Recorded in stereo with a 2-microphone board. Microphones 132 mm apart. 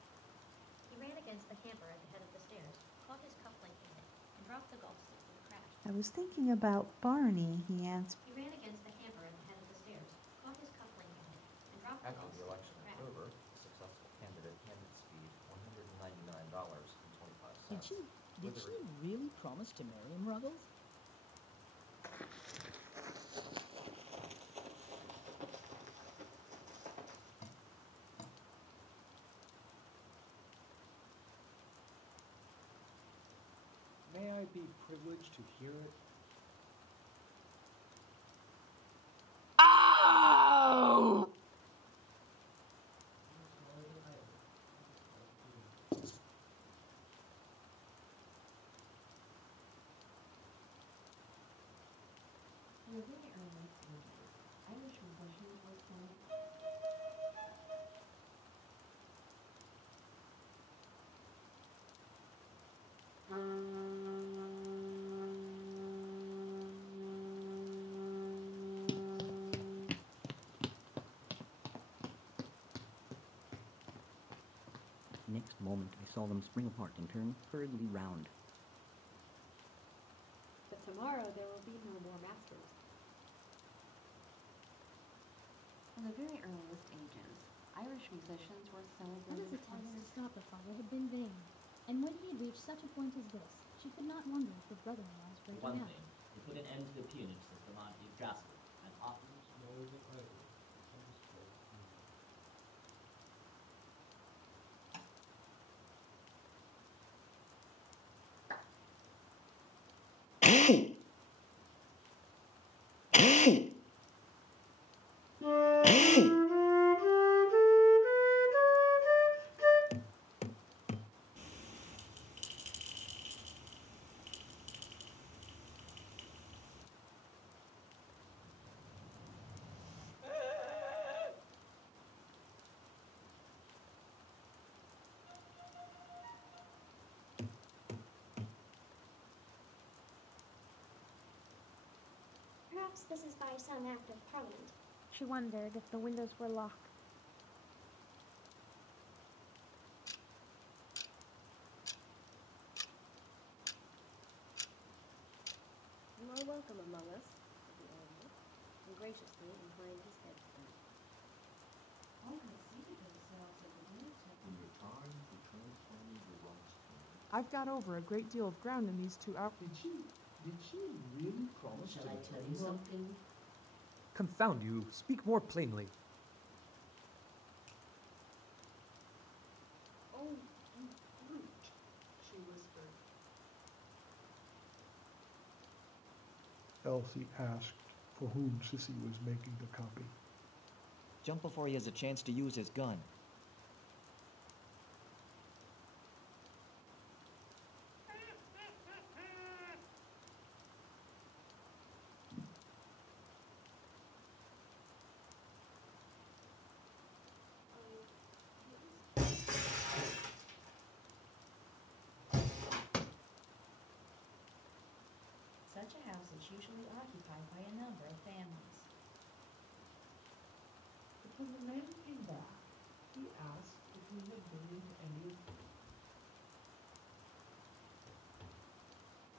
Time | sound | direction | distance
0.9 | a woman speaking | 20° left (ahead or behind) | 3.5 m
5.8 | a woman speaking | 20° right (ahead or behind) | 0.6 m
8.2 | a woman speaking | 75° right (ahead or behind) | 6.5 m
12.0 | a man speaking | 15° right (ahead or behind) | 4 m
17.7 | a man speaking | 45° left (ahead or behind) | 0.6 m
22.0 | running footsteps | 20° left (ahead or behind) | 0.8 m
27.4 | dripping | 65° left (ahead or behind) | 1.6 m
34.1 | a man speaking | 60° right (ahead or behind) | 1.4 m
39.6 | a scream | 35° right (ahead or behind) | 0.6 m
43.3 | a man speaking | 60° right (ahead or behind) | 6 m
45.9 | writing | 40° left (ahead or behind) | 1.5 m
52.9 | a woman speaking | 75° right (ahead or behind) | 5.5 m
56.3 | a violin | 65° right (ahead or behind) | 1.7 m
63.3 | a trumpet | 35° right (ahead or behind) | 1.2 m
68.9 | running footsteps | 40° left (ahead or behind) | 1.0 m
75.3 | a man speaking | 15° right (ahead or behind) | 0.6 m
80.7 | a woman speaking | 40° left (ahead or behind) | 1.8 m
86.0 | a woman speaking | 5° right (ahead or behind) | 1.7 m
89.3 | a woman speaking | 35° left (ahead or behind) | 1.1 m
95.5 | a man speaking | 85° right | 5 m
99.2 | a man speaking | 50° right (ahead or behind) | 9 m
104.9 | tapping | 65° right (ahead or behind) | 3.5 m
108.5 | a clap | 85° right | 9 m
110.4 | a drill | 65° left (ahead or behind) | 0.6 m
115.4 | a flute | 20° right (ahead or behind) | 3.5 m
119.9 | knocking | 60° left (ahead or behind) | 0.6 m
121.4 | a bell | 65° right (ahead or behind) | 5.5 m
128.1 | an explosion | 60° right (ahead or behind) | 8.5 m
130.2 | a scream | 10° right (ahead or behind) | 4 m
135.3 | a violin | 60° right (ahead or behind) | 3.5 m
137.4 | knocking | 60° right (ahead or behind) | 1.2 m
142.7 | a woman speaking | 60° right (ahead or behind) | 3 m
145.1 | a woman speaking | 15° left (ahead or behind) | 0.5 m
150.1 | ticking | 25° left (ahead or behind) | 0.6 m
156.2 | a woman speaking | 20° left (ahead or behind) | 1.5 m
162.2 | a woman speaking | 70° right (ahead or behind) | 8 m
164.4 | a man speaking | 75° right (ahead or behind) | 5.5 m
167.3 | a woman speaking | 25° left (ahead or behind) | 0.5 m
169.6 | a man speaking | 35° left (ahead or behind) | 2.5 m
171.7 | a woman speaking | 75° right (ahead or behind) | 9.5 m
174.2 | a man speaking | 25° right (ahead or behind) | 0.6 m
177.7 | a finger snap | 80° right | 7.5 m
180.1 | a woman speaking | 70° right (ahead or behind) | 3 m
186.8 | a man speaking | 20° right (ahead or behind) | 1.3 m
191.2 | a man speaking | 55° left (ahead or behind) | 0.7 m
198.1 | laughter | 20° right (ahead or behind) | 5.5 m
202.3 | a thud | centre (ahead or behind) | 4 m
207.7 | a woman speaking | 65° right (ahead or behind) | 10 m
209.2 | breaking glass | 70° right (ahead or behind) | 6.5 m
212.9 | a door slam | 10° left (ahead or behind) | 2.5 m
215.7 | a woman speaking | 75° right (ahead or behind) | 4 m
221.2 | a woman speaking | 65° right (ahead or behind) | 4 m
225.5 | a cupboard door | 10° right (ahead or behind) | 1.4 m